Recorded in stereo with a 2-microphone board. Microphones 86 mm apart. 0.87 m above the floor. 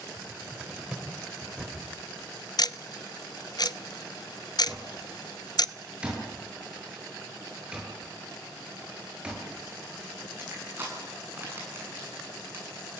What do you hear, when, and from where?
0.2 s a cupboard door: 10° right (ahead or behind), 3.5 m
2.6 s ticking: 55° left (ahead or behind), 0.5 m
4.7 s an alarm clock: 15° right (ahead or behind), 7.5 m
10.4 s crushing: 25° right (ahead or behind), 9 m